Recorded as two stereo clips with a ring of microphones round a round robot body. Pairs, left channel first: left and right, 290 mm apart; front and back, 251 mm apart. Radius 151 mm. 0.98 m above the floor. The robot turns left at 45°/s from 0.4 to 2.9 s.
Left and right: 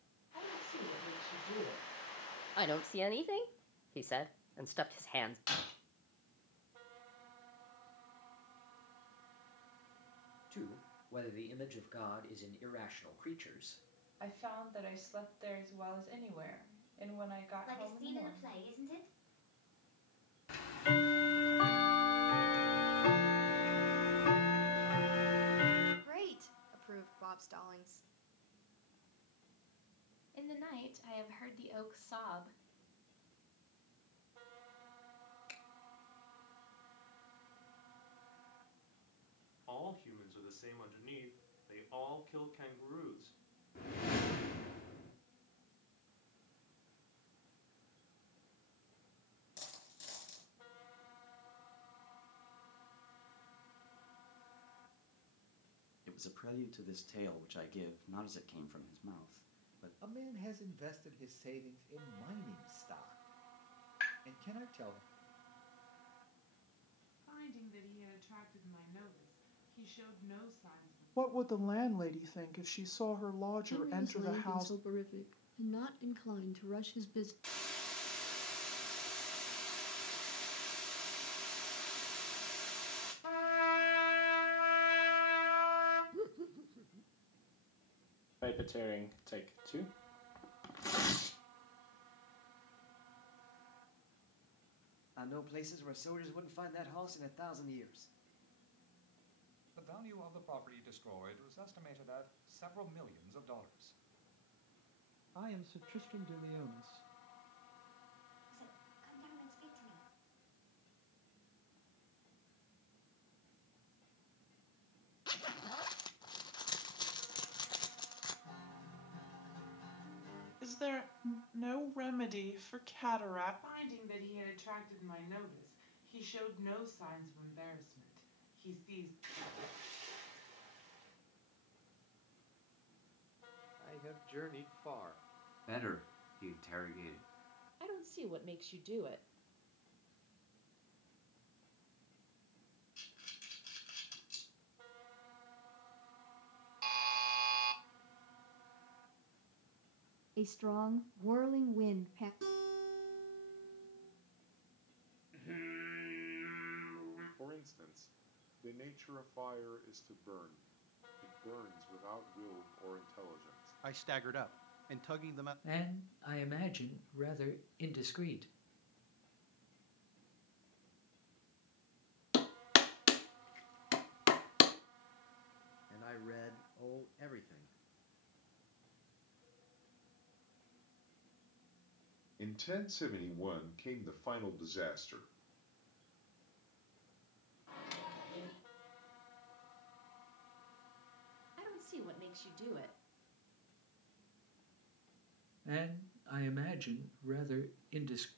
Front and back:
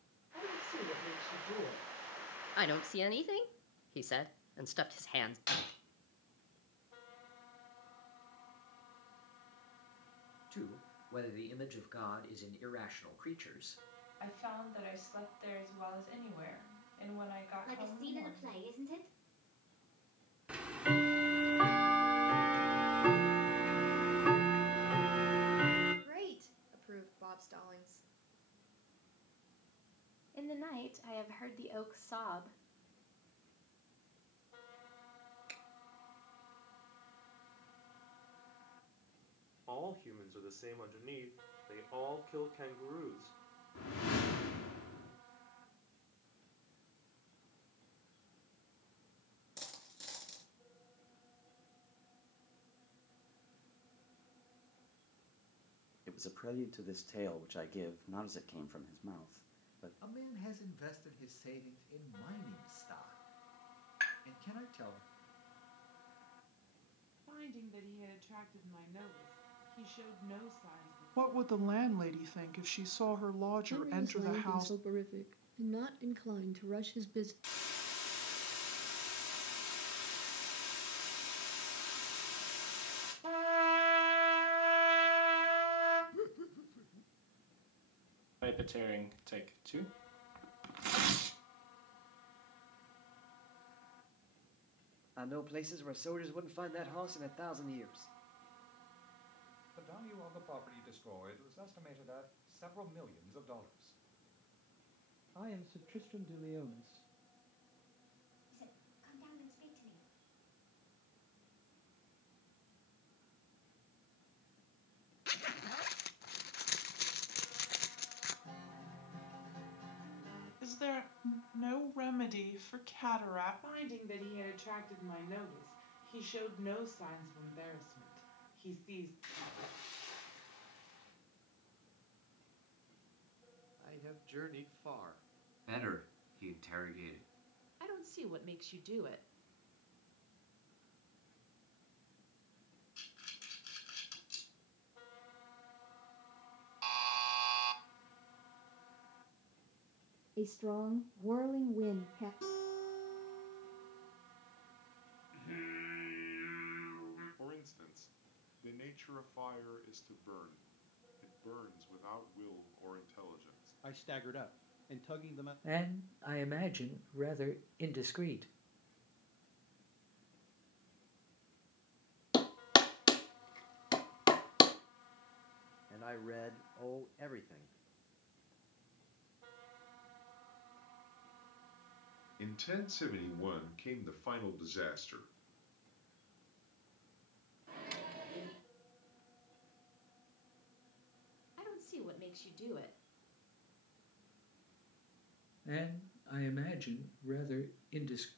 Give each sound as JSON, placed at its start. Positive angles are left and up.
{"t": 0.3, "sound": "a woman speaking", "azimuth_deg": 100, "distance_m": 3.5}
{"t": 2.6, "sound": "a woman speaking", "azimuth_deg": 25, "distance_m": 0.8}
{"t": 5.5, "sound": "breaking glass", "azimuth_deg": 45, "distance_m": 3.5}
{"t": 10.5, "sound": "a man speaking", "azimuth_deg": 25, "distance_m": 2.5}
{"t": 14.2, "sound": "a woman speaking", "azimuth_deg": -15, "distance_m": 5.0}
{"t": 17.6, "sound": "a woman speaking", "azimuth_deg": 125, "distance_m": 4.5}
{"t": 20.5, "sound": "ticking", "azimuth_deg": 95, "distance_m": 1.4}
{"t": 26.1, "sound": "a woman speaking", "azimuth_deg": -125, "distance_m": 1.0}
{"t": 30.3, "sound": "a woman speaking", "azimuth_deg": 80, "distance_m": 2.0}
{"t": 35.5, "sound": "a finger snap", "azimuth_deg": 135, "distance_m": 1.3}
{"t": 39.7, "sound": "a man speaking", "azimuth_deg": 100, "distance_m": 2.5}
{"t": 43.8, "sound": "a whoosh", "azimuth_deg": 25, "distance_m": 2.0}
{"t": 49.6, "sound": "a dropped coin", "azimuth_deg": 90, "distance_m": 4.0}
{"t": 56.1, "sound": "a man speaking", "azimuth_deg": 80, "distance_m": 1.6}
{"t": 60.0, "sound": "a man speaking", "azimuth_deg": -25, "distance_m": 1.7}
{"t": 64.0, "sound": "tapping", "azimuth_deg": 100, "distance_m": 5.5}
{"t": 67.3, "sound": "a woman speaking", "azimuth_deg": 115, "distance_m": 2.0}
{"t": 71.2, "sound": "a woman speaking", "azimuth_deg": 170, "distance_m": 0.9}
{"t": 73.7, "sound": "a woman speaking", "azimuth_deg": 130, "distance_m": 1.1}
{"t": 77.4, "sound": "a hiss", "azimuth_deg": 0, "distance_m": 2.5}
{"t": 83.2, "sound": "a trumpet", "azimuth_deg": 115, "distance_m": 1.7}
{"t": 86.1, "sound": "laughter", "azimuth_deg": -15, "distance_m": 1.1}
{"t": 88.4, "sound": "tearing paper", "azimuth_deg": 170, "distance_m": 1.2}
{"t": 95.2, "sound": "a man speaking", "azimuth_deg": 95, "distance_m": 1.7}
{"t": 99.8, "sound": "a man speaking", "azimuth_deg": -95, "distance_m": 1.4}
{"t": 105.3, "sound": "a man speaking", "azimuth_deg": -100, "distance_m": 0.8}
{"t": 108.5, "sound": "a woman speaking", "azimuth_deg": -40, "distance_m": 4.5}
{"t": 115.3, "sound": "a zipper", "azimuth_deg": 20, "distance_m": 0.6}
{"t": 118.4, "sound": "a guitar", "azimuth_deg": 115, "distance_m": 5.5}
{"t": 120.6, "sound": "a woman speaking", "azimuth_deg": 0, "distance_m": 1.6}
{"t": 123.6, "sound": "a woman speaking", "azimuth_deg": 65, "distance_m": 3.5}
{"t": 129.2, "sound": "a splash", "azimuth_deg": -20, "distance_m": 2.5}
{"t": 133.8, "sound": "a man speaking", "azimuth_deg": 175, "distance_m": 1.2}
{"t": 135.7, "sound": "a man speaking", "azimuth_deg": 170, "distance_m": 1.9}
{"t": 137.8, "sound": "a woman speaking", "azimuth_deg": -160, "distance_m": 1.2}
{"t": 143.0, "sound": "breathing", "azimuth_deg": 25, "distance_m": 3.5}
{"t": 146.8, "sound": "a buzzer", "azimuth_deg": -150, "distance_m": 0.9}
{"t": 150.4, "sound": "a woman speaking", "azimuth_deg": -100, "distance_m": 0.7}
{"t": 152.4, "sound": "a guitar", "azimuth_deg": -40, "distance_m": 4.0}
{"t": 155.3, "sound": "singing", "azimuth_deg": 5, "distance_m": 3.0}
{"t": 157.4, "sound": "a man speaking", "azimuth_deg": -10, "distance_m": 1.4}
{"t": 163.8, "sound": "a man speaking", "azimuth_deg": -70, "distance_m": 0.5}
{"t": 165.6, "sound": "a man speaking", "azimuth_deg": 100, "distance_m": 1.4}
{"t": 172.3, "sound": "hammering", "azimuth_deg": 65, "distance_m": 0.6}
{"t": 175.9, "sound": "a man speaking", "azimuth_deg": 80, "distance_m": 0.7}
{"t": 182.4, "sound": "a man speaking", "azimuth_deg": 15, "distance_m": 2.0}
{"t": 187.7, "sound": "a microwave", "azimuth_deg": 120, "distance_m": 1.6}
{"t": 191.6, "sound": "a woman speaking", "azimuth_deg": -40, "distance_m": 1.7}
{"t": 195.7, "sound": "a man speaking", "azimuth_deg": -50, "distance_m": 1.3}